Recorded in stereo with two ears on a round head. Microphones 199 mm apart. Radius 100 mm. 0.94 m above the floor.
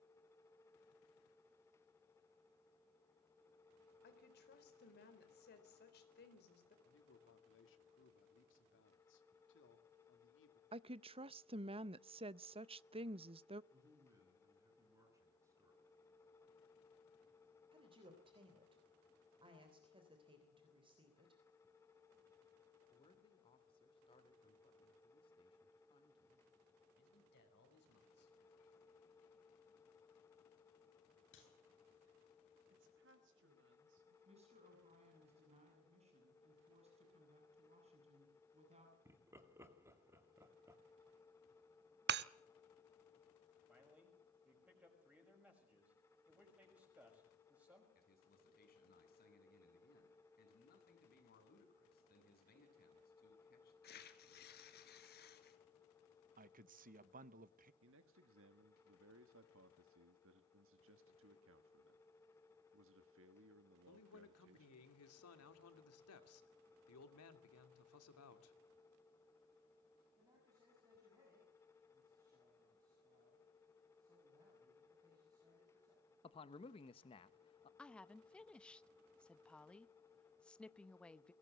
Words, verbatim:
I could trust the man that said such things as the Negro population grew by leaps and bounds, till, on the eve of I could trust the man that said such things as the How did you obtain it? I asked, hesitating to receive it. A worthy officer started from Putnam Police Station to find you. And been dead all these months. It's past your months. Mister O'Brien was denied admission and forced to come back to Washington without... Finally, we picked up three of their messages, in which they discussed the sub... At his solicitation, I sang it again and again, and nothing could be more ludicrous than his vain attempts to catch... I could see a bundle of... He next examined the various hypotheses that had been suggested to account for them. Was it a failure in the law? Only when accompanying his son out onto the steps, the old man began to fuss about. The doctor says that you're ready. Upon removing the snap, I haven't finished, said Polly, snipping away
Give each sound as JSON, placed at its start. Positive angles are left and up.
{"t": 4.0, "sound": "a woman speaking", "side_deg": 50, "distance_m": 4.5}
{"t": 6.8, "sound": "a man speaking", "side_deg": 60, "distance_m": 2.5}
{"t": 10.7, "sound": "a woman speaking", "side_deg": -25, "distance_m": 0.6}
{"t": 13.7, "sound": "a man speaking", "side_deg": -15, "distance_m": 8.5}
{"t": 17.7, "sound": "a woman speaking", "side_deg": -25, "distance_m": 3.5}
{"t": 22.9, "sound": "a man speaking", "side_deg": 25, "distance_m": 3.5}
{"t": 27.0, "sound": "a man speaking", "side_deg": 55, "distance_m": 6.0}
{"t": 31.3, "sound": "a clap", "side_deg": 60, "distance_m": 9.5}
{"t": 32.7, "sound": "a woman speaking", "side_deg": -55, "distance_m": 4.5}
{"t": 34.2, "sound": "a woman speaking", "side_deg": -30, "distance_m": 8.0}
{"t": 39.0, "sound": "laughter", "side_deg": -15, "distance_m": 2.0}
{"t": 42.1, "sound": "breaking glass", "side_deg": -50, "distance_m": 0.8}
{"t": 43.7, "sound": "a man speaking", "side_deg": -5, "distance_m": 6.0}
{"t": 48.0, "sound": "a man speaking", "side_deg": 45, "distance_m": 7.0}
{"t": 53.8, "sound": "tearing paper", "side_deg": 45, "distance_m": 2.0}
{"t": 56.4, "sound": "a man speaking", "side_deg": -40, "distance_m": 0.9}
{"t": 57.8, "sound": "a man speaking", "side_deg": -60, "distance_m": 1.5}
{"t": 63.9, "sound": "a man speaking", "side_deg": 80, "distance_m": 2.5}
{"t": 70.2, "sound": "a man speaking", "side_deg": -15, "distance_m": 7.5}
{"t": 76.2, "sound": "a man speaking", "side_deg": 25, "distance_m": 1.2}
{"t": 77.8, "sound": "a woman speaking", "side_deg": 5, "distance_m": 0.9}